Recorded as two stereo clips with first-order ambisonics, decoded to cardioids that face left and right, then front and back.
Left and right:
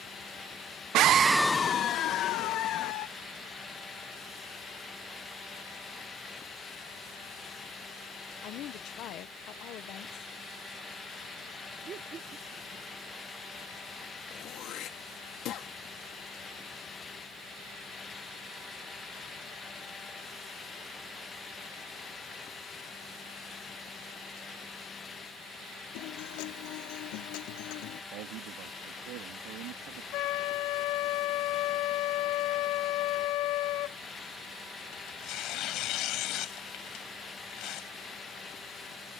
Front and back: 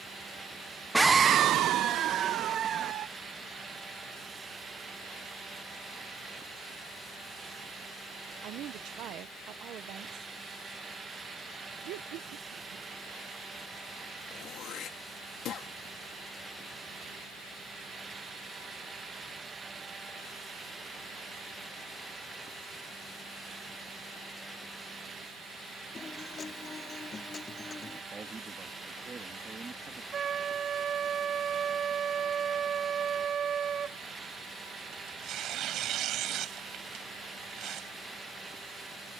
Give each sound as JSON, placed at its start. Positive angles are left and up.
{"t": 0.9, "sound": "a scream", "azimuth_deg": -95}
{"t": 8.4, "sound": "a woman speaking", "azimuth_deg": 135}
{"t": 11.8, "sound": "laughter", "azimuth_deg": -150}
{"t": 14.3, "sound": "throat clearing", "azimuth_deg": 50}
{"t": 25.9, "sound": "a guitar", "azimuth_deg": 70}
{"t": 28.1, "sound": "a man speaking", "azimuth_deg": -105}
{"t": 30.1, "sound": "a flute", "azimuth_deg": 115}
{"t": 34.9, "sound": "tearing paper", "azimuth_deg": 130}